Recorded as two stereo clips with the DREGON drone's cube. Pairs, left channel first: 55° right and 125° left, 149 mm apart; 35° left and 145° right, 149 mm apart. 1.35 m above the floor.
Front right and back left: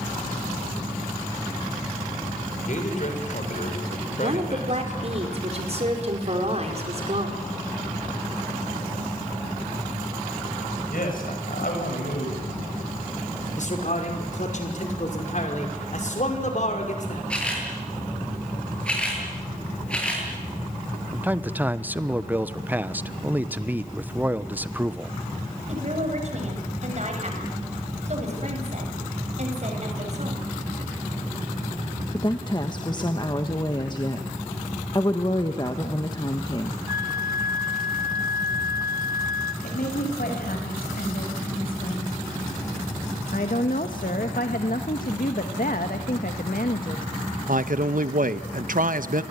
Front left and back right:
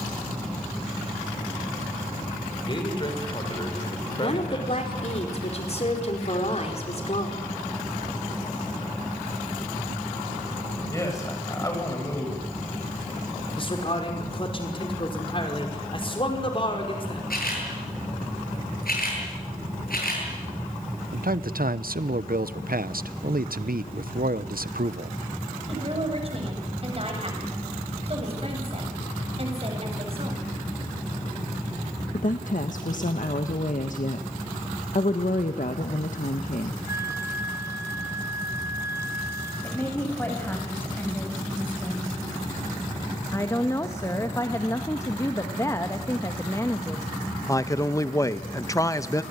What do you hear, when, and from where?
2.7 s a man speaking: 20° right, 6 m
4.2 s a woman speaking: 80° left, 4.5 m
10.9 s a man speaking: 35° right, 9 m
13.6 s a man speaking: 20° right, 5.5 m
17.3 s a camera shutter: 25° left, 9 m
21.1 s a man speaking: 155° right, 0.9 m
25.7 s a woman speaking: 165° left, 7.5 m
32.1 s a woman speaking: 5° left, 1.3 m
36.9 s a flute: 75° right, 2.5 m
39.6 s a woman speaking: 40° right, 7 m
43.3 s a woman speaking: 35° right, 1.5 m
47.5 s a man speaking: 100° left, 1.0 m